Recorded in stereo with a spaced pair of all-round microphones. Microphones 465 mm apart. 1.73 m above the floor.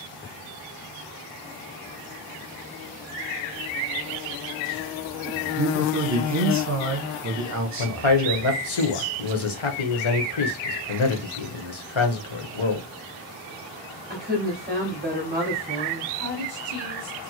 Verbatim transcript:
The inside or the outside. When Kaiju left Suwa, he was as happy as any priest was permitted to be in this transitory world. I couldn't have found a better mother for him. Cottage cheese,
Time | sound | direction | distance
5.6 | a man speaking | 35° right (ahead or behind) | 0.8 m
7.8 | a man speaking | 80° left | 0.7 m
14.1 | a woman speaking | 20° right (ahead or behind) | 0.9 m
16.2 | a woman speaking | 60° left (ahead or behind) | 1.9 m